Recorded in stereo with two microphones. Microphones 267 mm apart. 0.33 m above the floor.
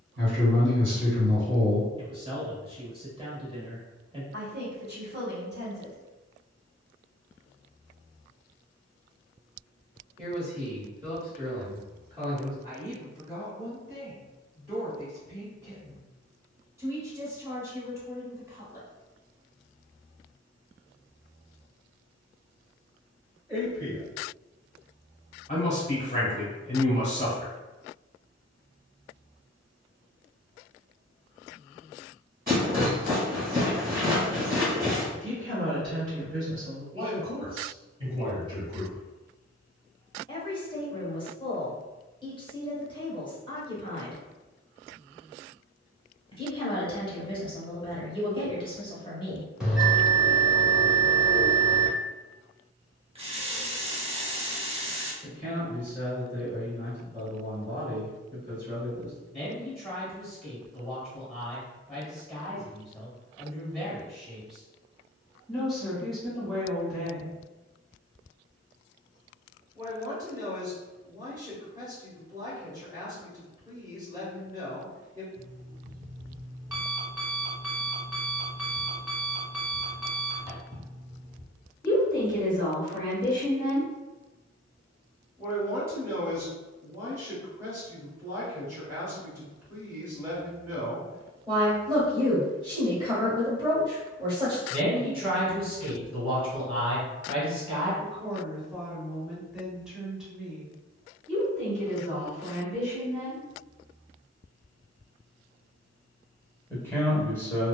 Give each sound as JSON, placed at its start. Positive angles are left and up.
{"t": 0.2, "sound": "a man speaking", "side_deg": -45, "distance_m": 1.7}
{"t": 2.0, "sound": "a man speaking", "side_deg": -20, "distance_m": 1.1}
{"t": 4.3, "sound": "a woman speaking", "side_deg": -40, "distance_m": 1.2}
{"t": 10.2, "sound": "a man speaking", "side_deg": -20, "distance_m": 1.5}
{"t": 12.6, "sound": "a woman speaking", "side_deg": 15, "distance_m": 1.3}
{"t": 16.8, "sound": "a woman speaking", "side_deg": -10, "distance_m": 1.0}
{"t": 23.5, "sound": "a man speaking", "side_deg": -15, "distance_m": 1.2}
{"t": 25.5, "sound": "a man speaking", "side_deg": 25, "distance_m": 1.2}
{"t": 32.5, "sound": "a rattle", "side_deg": -35, "distance_m": 1.4}
{"t": 35.1, "sound": "a woman speaking", "side_deg": -40, "distance_m": 1.9}
{"t": 36.9, "sound": "a man speaking", "side_deg": -20, "distance_m": 1.6}
{"t": 40.3, "sound": "a woman speaking", "side_deg": 20, "distance_m": 0.9}
{"t": 46.3, "sound": "a woman speaking", "side_deg": 20, "distance_m": 0.9}
{"t": 49.6, "sound": "a bell", "side_deg": -5, "distance_m": 1.1}
{"t": 53.1, "sound": "a running tap", "side_deg": -20, "distance_m": 0.6}
{"t": 55.2, "sound": "a man speaking", "side_deg": -30, "distance_m": 1.6}
{"t": 59.3, "sound": "a man speaking", "side_deg": 0, "distance_m": 1.2}
{"t": 65.5, "sound": "a woman speaking", "side_deg": 0, "distance_m": 1.4}
{"t": 69.8, "sound": "a man speaking", "side_deg": -15, "distance_m": 1.5}
{"t": 75.4, "sound": "an alarm clock", "side_deg": -10, "distance_m": 1.4}
{"t": 81.8, "sound": "a woman speaking", "side_deg": 15, "distance_m": 0.9}
{"t": 85.4, "sound": "a man speaking", "side_deg": -10, "distance_m": 1.2}
{"t": 91.5, "sound": "a woman speaking", "side_deg": -15, "distance_m": 1.3}
{"t": 94.7, "sound": "a man speaking", "side_deg": -20, "distance_m": 1.4}
{"t": 98.0, "sound": "a woman speaking", "side_deg": 0, "distance_m": 0.9}
{"t": 101.3, "sound": "a woman speaking", "side_deg": -25, "distance_m": 1.3}
{"t": 106.7, "sound": "a man speaking", "side_deg": 10, "distance_m": 0.8}